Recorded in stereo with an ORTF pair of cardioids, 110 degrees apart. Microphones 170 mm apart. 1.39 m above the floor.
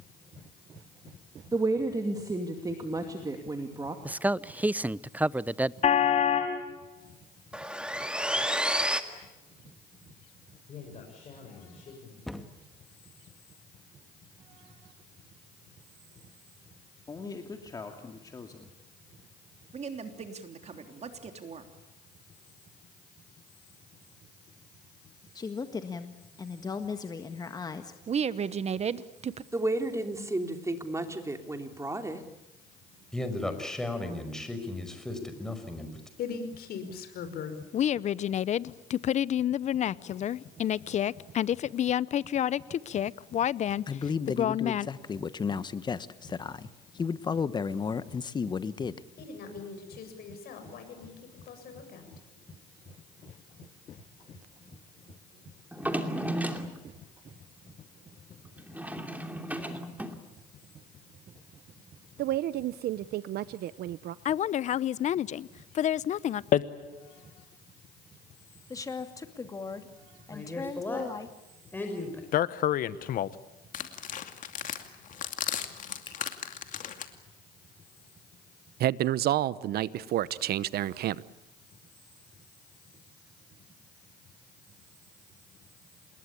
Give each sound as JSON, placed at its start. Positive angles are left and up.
{"t": 1.5, "sound": "a woman speaking", "azimuth_deg": -20, "distance_m": 2.5}
{"t": 4.0, "sound": "a man speaking", "azimuth_deg": -10, "distance_m": 0.6}
{"t": 5.8, "sound": "a car horn", "azimuth_deg": 40, "distance_m": 4.0}
{"t": 7.5, "sound": "sawing", "azimuth_deg": -5, "distance_m": 1.9}
{"t": 10.7, "sound": "a man speaking", "azimuth_deg": 40, "distance_m": 7.5}
{"t": 12.3, "sound": "a cupboard door", "azimuth_deg": 0, "distance_m": 2.0}
{"t": 17.1, "sound": "a man speaking", "azimuth_deg": 20, "distance_m": 2.5}
{"t": 19.7, "sound": "a woman speaking", "azimuth_deg": -40, "distance_m": 3.5}
{"t": 25.4, "sound": "a woman speaking", "azimuth_deg": 20, "distance_m": 1.6}
{"t": 28.1, "sound": "a woman speaking", "azimuth_deg": -40, "distance_m": 1.2}
{"t": 29.5, "sound": "a woman speaking", "azimuth_deg": -15, "distance_m": 3.0}
{"t": 33.1, "sound": "a man speaking", "azimuth_deg": 5, "distance_m": 5.5}
{"t": 36.2, "sound": "a woman speaking", "azimuth_deg": 65, "distance_m": 5.0}
{"t": 37.7, "sound": "a woman speaking", "azimuth_deg": 45, "distance_m": 0.8}
{"t": 43.9, "sound": "a man speaking", "azimuth_deg": 25, "distance_m": 1.2}
{"t": 49.2, "sound": "a woman speaking", "azimuth_deg": 65, "distance_m": 7.5}
{"t": 55.7, "sound": "a drawer", "azimuth_deg": -10, "distance_m": 2.5}
{"t": 62.2, "sound": "a woman speaking", "azimuth_deg": -70, "distance_m": 0.7}
{"t": 64.2, "sound": "a woman speaking", "azimuth_deg": 45, "distance_m": 0.6}
{"t": 66.5, "sound": "hammering", "azimuth_deg": 50, "distance_m": 1.3}
{"t": 68.7, "sound": "a woman speaking", "azimuth_deg": 20, "distance_m": 2.5}
{"t": 70.3, "sound": "a man speaking", "azimuth_deg": 10, "distance_m": 5.0}
{"t": 72.3, "sound": "a man speaking", "azimuth_deg": 60, "distance_m": 1.2}
{"t": 73.7, "sound": "tearing paper", "azimuth_deg": 50, "distance_m": 2.5}
{"t": 76.1, "sound": "a finger snap", "azimuth_deg": 30, "distance_m": 4.5}
{"t": 78.8, "sound": "a man speaking", "azimuth_deg": -65, "distance_m": 0.8}